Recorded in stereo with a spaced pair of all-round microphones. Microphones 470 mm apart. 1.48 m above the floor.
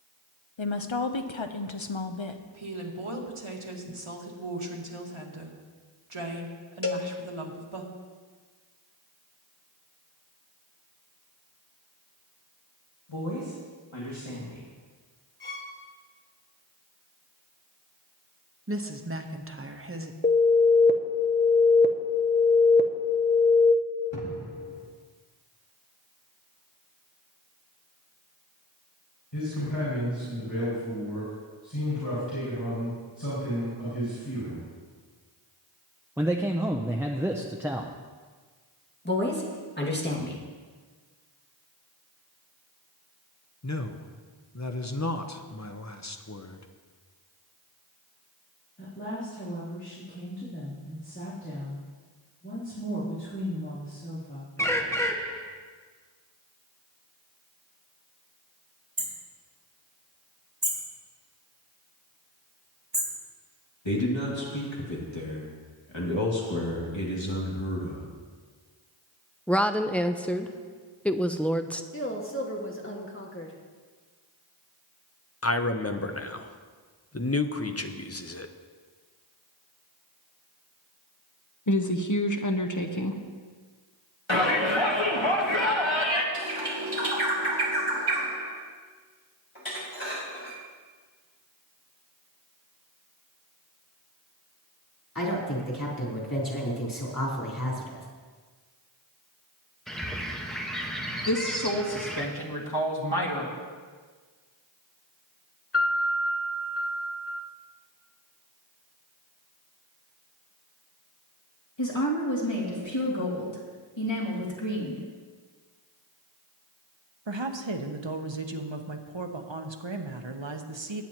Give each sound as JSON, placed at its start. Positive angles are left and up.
{"t": 0.6, "sound": "a woman speaking", "side_deg": 70, "distance_m": 0.9}
{"t": 2.5, "sound": "a woman speaking", "side_deg": -85, "distance_m": 1.8}
{"t": 6.8, "sound": "a cowbell", "side_deg": 30, "distance_m": 0.9}
{"t": 13.1, "sound": "a woman speaking", "side_deg": 75, "distance_m": 2.0}
{"t": 15.4, "sound": "a violin", "side_deg": 50, "distance_m": 1.9}
{"t": 18.7, "sound": "a woman speaking", "side_deg": -25, "distance_m": 1.0}
{"t": 20.2, "sound": "an alarm", "side_deg": 20, "distance_m": 0.6}
{"t": 24.1, "sound": "a thud", "side_deg": 65, "distance_m": 1.8}
{"t": 29.3, "sound": "a man speaking", "side_deg": 55, "distance_m": 6.0}
{"t": 36.2, "sound": "a man speaking", "side_deg": -5, "distance_m": 0.6}
{"t": 39.0, "sound": "a woman speaking", "side_deg": 20, "distance_m": 2.0}
{"t": 43.6, "sound": "a man speaking", "side_deg": 35, "distance_m": 0.9}
{"t": 48.8, "sound": "a woman speaking", "side_deg": 25, "distance_m": 3.5}
{"t": 54.6, "sound": "a bird", "side_deg": 5, "distance_m": 1.0}
{"t": 59.0, "sound": "hammering", "side_deg": -60, "distance_m": 2.5}
{"t": 63.9, "sound": "a man speaking", "side_deg": 65, "distance_m": 2.5}
{"t": 69.5, "sound": "a woman speaking", "side_deg": 5, "distance_m": 0.6}
{"t": 71.9, "sound": "a woman speaking", "side_deg": 25, "distance_m": 1.8}
{"t": 75.4, "sound": "a man speaking", "side_deg": 30, "distance_m": 0.8}
{"t": 81.7, "sound": "a woman speaking", "side_deg": 40, "distance_m": 0.8}
{"t": 84.3, "sound": "a shout", "side_deg": 70, "distance_m": 2.0}
{"t": 86.3, "sound": "a bird", "side_deg": -55, "distance_m": 2.5}
{"t": 89.5, "sound": "dishes clattering", "side_deg": 70, "distance_m": 4.0}
{"t": 95.2, "sound": "a woman speaking", "side_deg": 45, "distance_m": 4.0}
{"t": 99.9, "sound": "a bird", "side_deg": 0, "distance_m": 1.3}
{"t": 101.3, "sound": "a woman speaking", "side_deg": 50, "distance_m": 2.0}
{"t": 105.7, "sound": "a piano", "side_deg": 30, "distance_m": 1.4}
{"t": 111.8, "sound": "a woman speaking", "side_deg": 65, "distance_m": 2.5}
{"t": 117.3, "sound": "a woman speaking", "side_deg": -65, "distance_m": 1.0}